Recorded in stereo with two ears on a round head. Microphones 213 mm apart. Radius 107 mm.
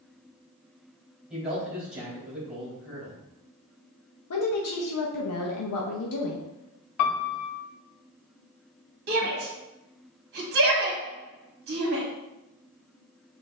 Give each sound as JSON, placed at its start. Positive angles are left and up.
{"t": 1.3, "sound": "a man speaking", "side_deg": -5, "distance_m": 2.5}
{"t": 4.3, "sound": "a woman speaking", "side_deg": 70, "distance_m": 0.7}
{"t": 7.0, "sound": "a piano", "side_deg": 70, "distance_m": 1.1}
{"t": 9.1, "sound": "a shout", "side_deg": -45, "distance_m": 1.4}